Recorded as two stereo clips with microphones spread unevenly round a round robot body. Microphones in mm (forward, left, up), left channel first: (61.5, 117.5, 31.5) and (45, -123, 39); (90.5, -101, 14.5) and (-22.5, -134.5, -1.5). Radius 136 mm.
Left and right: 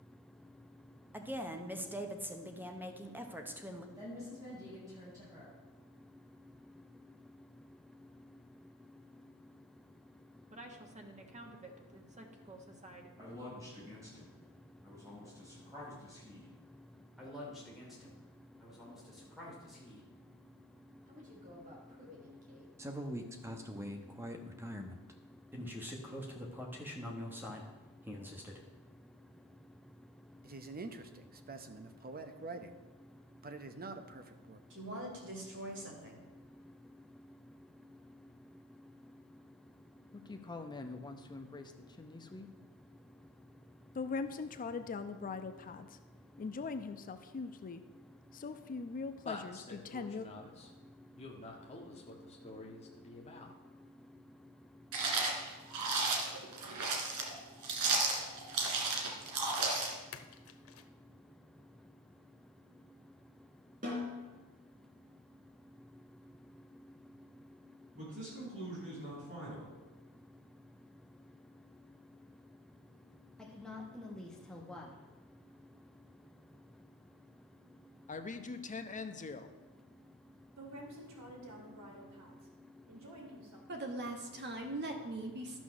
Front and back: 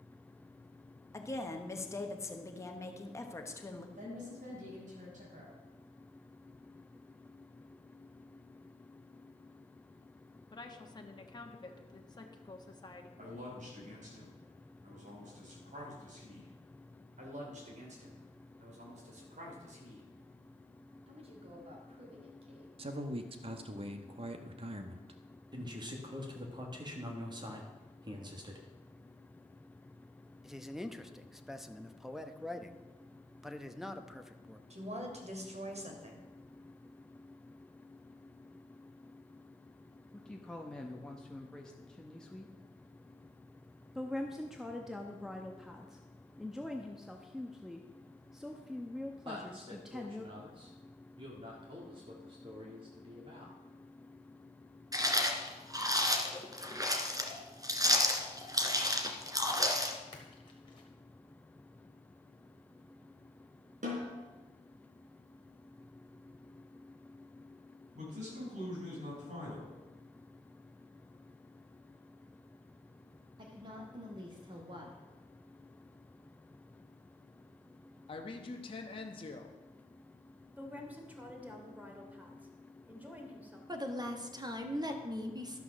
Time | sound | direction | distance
1.1 | a woman speaking | 20° right | 1.0 m
4.0 | a woman speaking | 170° right | 6 m
10.5 | a woman speaking | 35° right | 1.3 m
13.2 | a man speaking | 170° right | 4.5 m
17.2 | a man speaking | 175° left | 2.5 m
21.1 | a woman speaking | 150° right | 2 m
22.8 | a man speaking | 170° right | 0.7 m
25.5 | a man speaking | 175° right | 1.5 m
30.4 | a man speaking | 90° right | 0.8 m
34.7 | a woman speaking | 140° right | 2.5 m
40.1 | a man speaking | 110° left | 0.8 m
44.0 | a woman speaking | 120° left | 0.5 m
49.2 | a man speaking | 150° left | 1.6 m
54.9 | chewing | 100° right | 1.7 m
60.1 | a splash | 65° left | 0.7 m
63.8 | a snare drum | 155° right | 3 m
68.0 | a man speaking | 155° right | 5 m
73.4 | a woman speaking | 170° left | 1.0 m
78.1 | a woman speaking | 50° left | 0.8 m
80.6 | a woman speaking | 85° right | 3 m
83.7 | a woman speaking | 130° right | 1.4 m